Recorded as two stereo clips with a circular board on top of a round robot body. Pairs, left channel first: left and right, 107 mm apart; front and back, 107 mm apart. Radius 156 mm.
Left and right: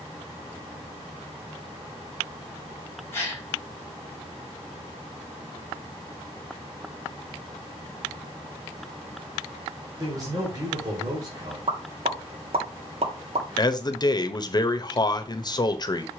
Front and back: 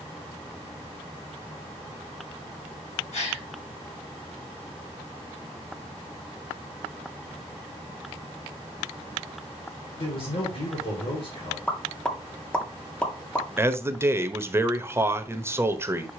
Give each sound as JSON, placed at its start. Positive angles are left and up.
{"t": 3.1, "sound": "a gasp", "azimuth_deg": 20, "distance_m": 2.5}
{"t": 10.0, "sound": "a man speaking", "azimuth_deg": -35, "distance_m": 3.0}
{"t": 11.7, "sound": "a pop", "azimuth_deg": -80, "distance_m": 2.0}
{"t": 13.6, "sound": "a man speaking", "azimuth_deg": 120, "distance_m": 1.2}